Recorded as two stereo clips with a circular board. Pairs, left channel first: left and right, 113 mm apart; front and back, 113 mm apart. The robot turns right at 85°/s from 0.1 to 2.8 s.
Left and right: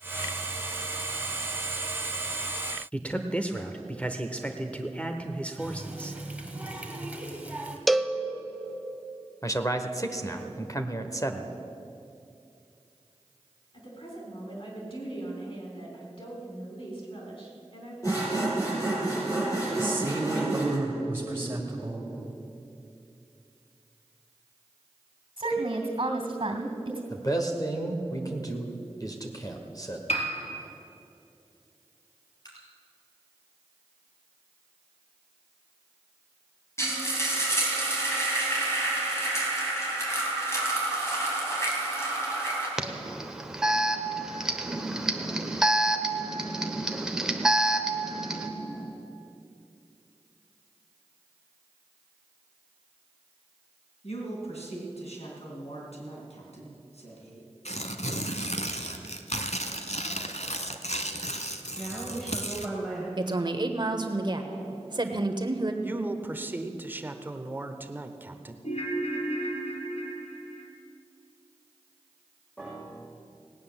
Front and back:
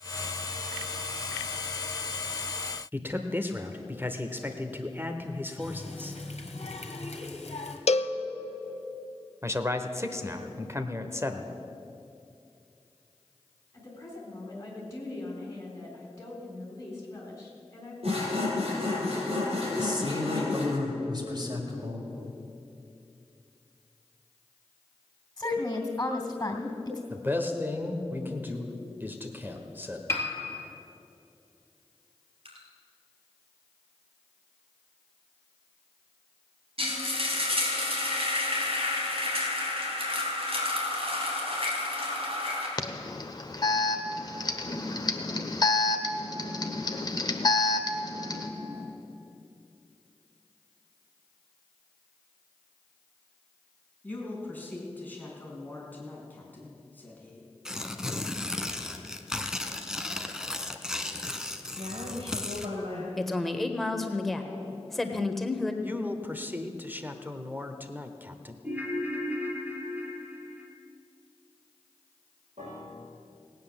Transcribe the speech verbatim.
He took this route because he expected to add to his forces. I shall rise at six now and come here at seven. At the present moment, I have a duty on hand that I don't in the least relish, and I... The savory odor was perceptible. Certainly it's honest fun. It's... The best thing we can do is to camp, said. You will proceed to Chateau Noir tonight, Captain, said he. Now we shall go by land. It's only eight miles from the Gap, said Pennington, who had... You will proceed to Chateau Noir tonight, Captain.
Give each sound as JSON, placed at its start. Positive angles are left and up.
{"t": 2.9, "sound": "a man speaking", "azimuth_deg": 150, "distance_m": 0.8}
{"t": 5.6, "sound": "a running tap", "azimuth_deg": -10, "distance_m": 1.8}
{"t": 7.9, "sound": "a cowbell", "azimuth_deg": 0, "distance_m": 0.8}
{"t": 9.4, "sound": "a man speaking", "azimuth_deg": 130, "distance_m": 1.0}
{"t": 13.7, "sound": "a woman speaking", "azimuth_deg": 60, "distance_m": 4.0}
{"t": 18.0, "sound": "sawing", "azimuth_deg": 150, "distance_m": 6.5}
{"t": 19.8, "sound": "a man speaking", "azimuth_deg": -150, "distance_m": 2.0}
{"t": 25.4, "sound": "a woman speaking", "azimuth_deg": -60, "distance_m": 2.5}
{"t": 27.1, "sound": "a man speaking", "azimuth_deg": 120, "distance_m": 1.7}
{"t": 30.1, "sound": "a piano", "azimuth_deg": 65, "distance_m": 3.5}
{"t": 32.5, "sound": "dripping", "azimuth_deg": 145, "distance_m": 3.0}
{"t": 36.8, "sound": "frying", "azimuth_deg": 155, "distance_m": 3.0}
{"t": 42.8, "sound": "an alarm", "azimuth_deg": -10, "distance_m": 1.0}
{"t": 54.0, "sound": "a man speaking", "azimuth_deg": 75, "distance_m": 3.5}
{"t": 57.6, "sound": "tearing paper", "azimuth_deg": 95, "distance_m": 0.8}
{"t": 61.8, "sound": "a woman speaking", "azimuth_deg": 180, "distance_m": 2.5}
{"t": 63.2, "sound": "a woman speaking", "azimuth_deg": -85, "distance_m": 1.2}
{"t": 65.8, "sound": "a man speaking", "azimuth_deg": -130, "distance_m": 0.9}
{"t": 68.6, "sound": "a ringtone", "azimuth_deg": 105, "distance_m": 1.9}
{"t": 72.6, "sound": "a piano", "azimuth_deg": 170, "distance_m": 6.5}